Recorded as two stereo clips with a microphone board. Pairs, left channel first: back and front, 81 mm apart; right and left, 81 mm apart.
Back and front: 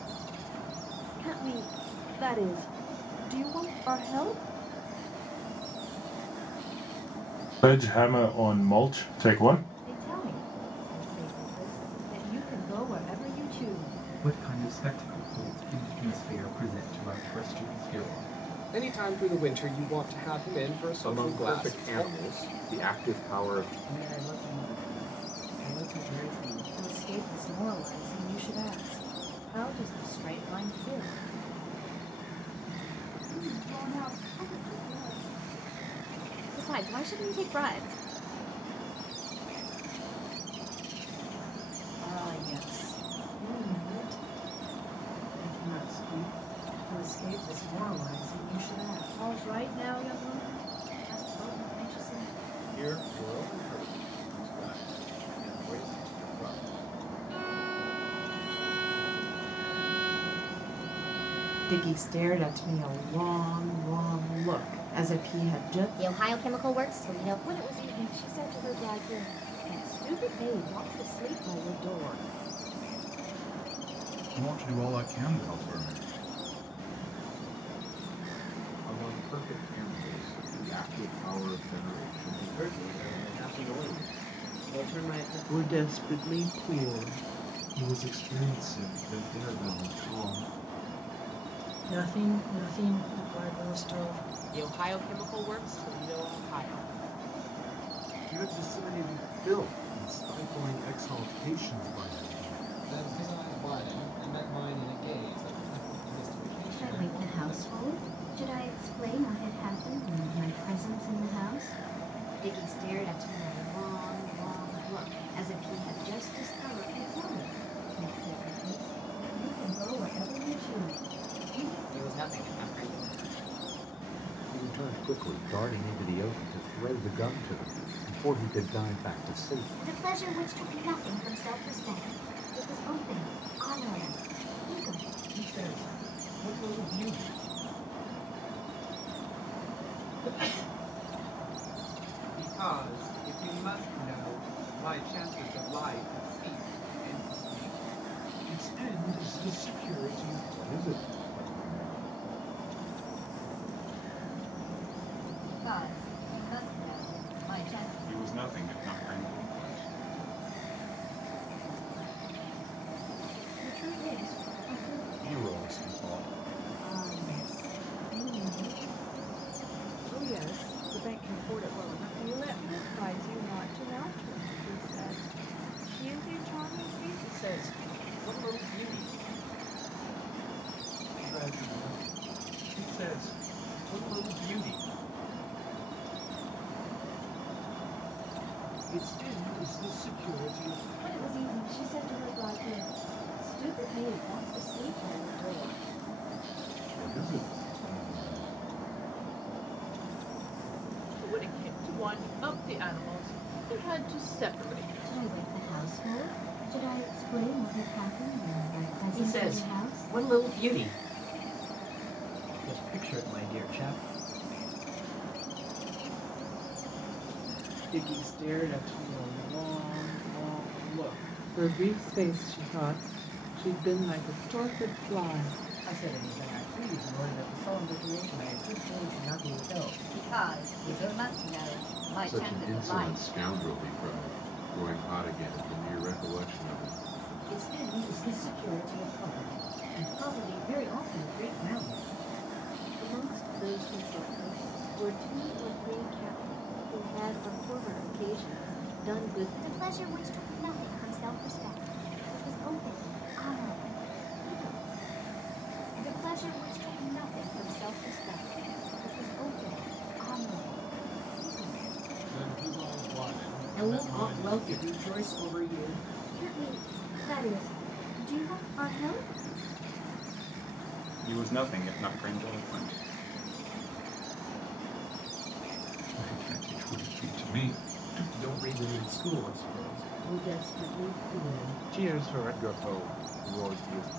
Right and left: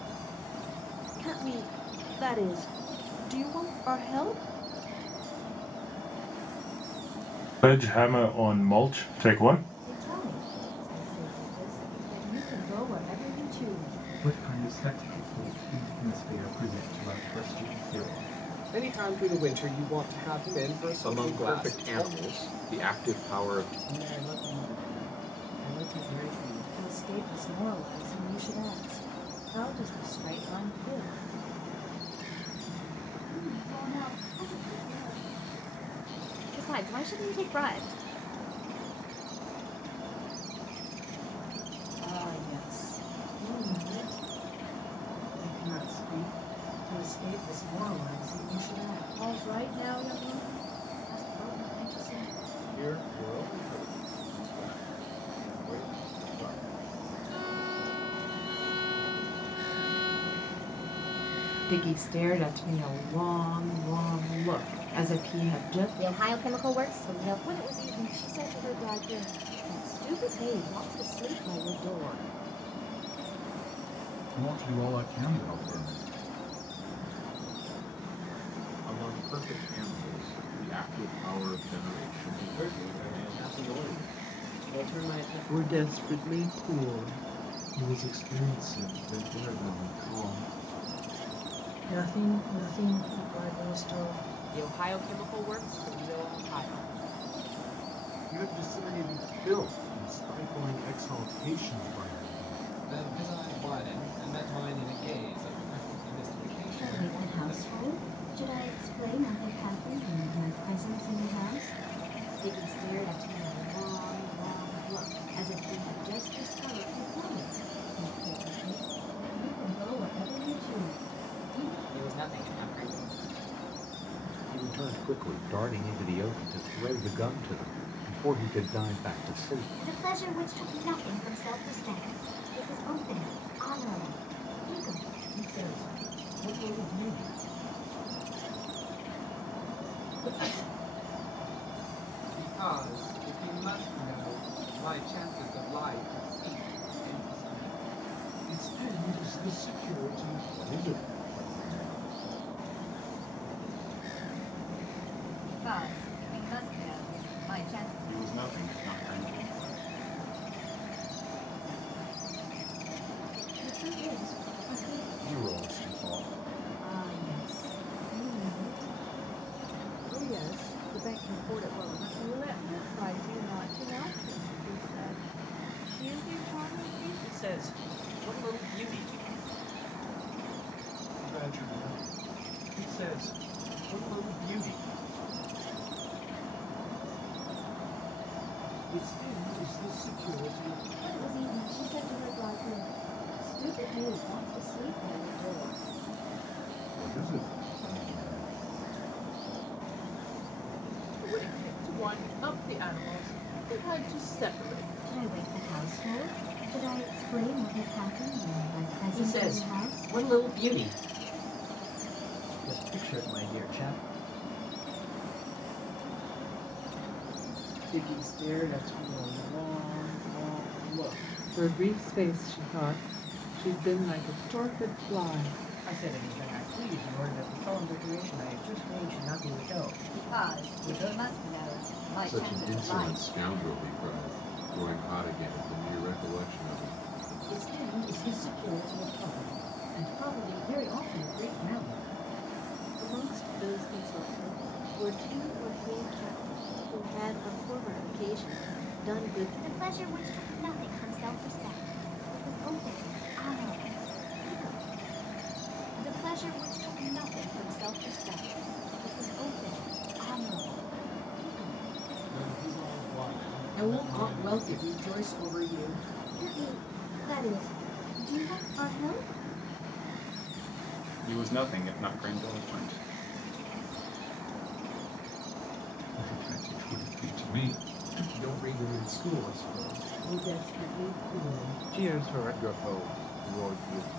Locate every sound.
1.2 s a woman speaking: 5° left, 0.8 m
7.6 s hammering: 150° right, 1.5 m
9.8 s a woman speaking: 115° left, 1.3 m
14.2 s a man speaking: 85° right, 3.5 m
18.7 s a man speaking: 125° left, 1.2 m
21.0 s a man speaking: 160° right, 1.2 m
23.9 s a woman speaking: 130° right, 2.5 m
26.7 s a woman speaking: 110° right, 2.0 m
33.3 s a woman speaking: 95° right, 3 m
36.6 s a woman speaking: 70° right, 1.1 m
42.0 s a woman speaking: 95° right, 2 m
45.4 s a woman speaking: 145° right, 3 m
46.9 s a woman speaking: 110° right, 4.5 m
49.2 s a woman speaking: 100° right, 5.5 m
52.8 s a man speaking: 105° right, 1.5 m
57.3 s a violin: 70° left, 0.7 m
61.7 s a woman speaking: 35° right, 1.5 m
66.0 s a woman speaking: 80° left, 0.8 m
67.5 s a woman speaking: 125° right, 1.0 m
74.4 s a man speaking: 75° right, 2 m
78.8 s a man speaking: 165° left, 2.5 m
82.4 s a man speaking: 115° right, 4 m
85.5 s a woman speaking: 125° left, 1.0 m
87.8 s a man speaking: 85° right, 3.5 m
91.9 s a woman speaking: 90° right, 1.0 m
94.5 s a woman speaking: 75° right, 0.8 m
98.3 s a man speaking: 40° left, 1.3 m
102.9 s a man speaking: 160° right, 3 m
106.7 s a woman speaking: 70° right, 2.5 m
112.4 s a woman speaking: 90° right, 3.5 m
116.9 s a woman speaking: 65° right, 3 m
121.9 s a man speaking: 120° right, 2 m
124.5 s a man speaking: 155° left, 1.2 m
129.8 s a woman speaking: 50° right, 1.8 m
135.3 s a man speaking: 85° right, 5 m
140.2 s a sneeze: 105° right, 5 m
142.4 s a woman speaking: 115° right, 4.5 m
148.5 s a man speaking: 80° right, 2 m
150.5 s a man speaking: 70° right, 1.4 m
155.5 s a woman speaking: 155° right, 3 m
158.1 s a man speaking: 85° right, 3.5 m
163.6 s a woman speaking: 110° right, 4 m
165.2 s a man speaking: 90° left, 1.3 m
166.8 s a woman speaking: straight behind, 1.6 m
170.1 s a woman speaking: 95° right, 0.9 m
172.2 s a woman speaking: 100° left, 0.9 m
177.2 s a man speaking: 175° left, 1.4 m
181.2 s a man speaking: 140° right, 2.5 m
182.8 s a man speaking: 125° right, 2 m
188.9 s a man speaking: 75° right, 4 m
191.0 s a woman speaking: 100° right, 1.8 m
197.0 s a man speaking: 135° right, 2.5 m
201.2 s a woman speaking: 65° right, 1.2 m
205.1 s a woman speaking: 155° right, 2.5 m
209.2 s a man speaking: 110° right, 4.5 m
212.7 s a man speaking: 60° right, 2 m
217.9 s a woman speaking: 105° right, 5 m
221.6 s a woman speaking: 45° right, 1.0 m
225.9 s a man speaking: 150° left, 1.9 m
230.1 s a woman speaking: 100° right, 3.5 m
232.3 s a man speaking: 110° right, 3 m
237.5 s a man speaking: 100° right, 5.5 m
243.0 s a woman speaking: 15° right, 1.1 m
249.6 s a woman speaking: 30° left, 1.2 m
256.0 s a woman speaking: 175° left, 1.2 m
262.3 s a man speaking: 70° right, 3 m
263.8 s a woman speaking: 120° right, 3.5 m
266.4 s a woman speaking: 105° right, 4 m
271.3 s a man speaking: 130° right, 1.5 m
276.2 s a man speaking: 105° right, 3 m
278.3 s a man speaking: 115° right, 3 m
280.2 s a woman speaking: 80° right, 3 m
281.9 s a man speaking: 80° right, 0.9 m